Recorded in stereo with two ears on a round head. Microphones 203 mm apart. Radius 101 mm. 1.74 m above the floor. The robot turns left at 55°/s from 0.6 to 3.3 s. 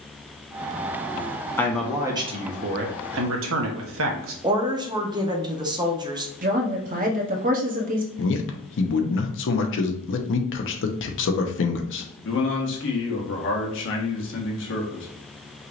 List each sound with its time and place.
1.6 s a man speaking: 10° left, 1.1 m; by 4.3 s 85° right, 1.1 m
4.4 s a woman speaking: 20° right (ahead or behind), 1.0 m
6.4 s a woman speaking: 40° right (ahead or behind), 1.0 m
8.2 s a man speaking: 55° left (ahead or behind), 0.9 m
12.2 s a man speaking: 55° left (ahead or behind), 1.5 m